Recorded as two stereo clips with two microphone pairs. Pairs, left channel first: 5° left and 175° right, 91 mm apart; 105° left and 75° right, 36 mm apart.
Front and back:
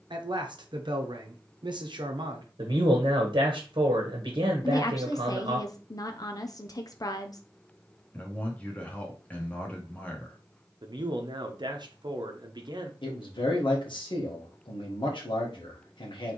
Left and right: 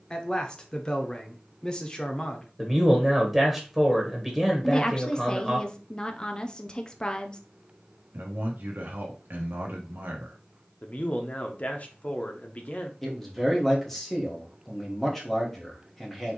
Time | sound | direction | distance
0.1 | a man speaking | 170° left | 0.9 m
2.6 | a man speaking | 150° right | 1.1 m
4.6 | a woman speaking | 50° left | 0.5 m
8.1 | a man speaking | 70° right | 1.0 m
10.8 | a man speaking | 155° left | 0.9 m
13.0 | a man speaking | 30° left | 1.3 m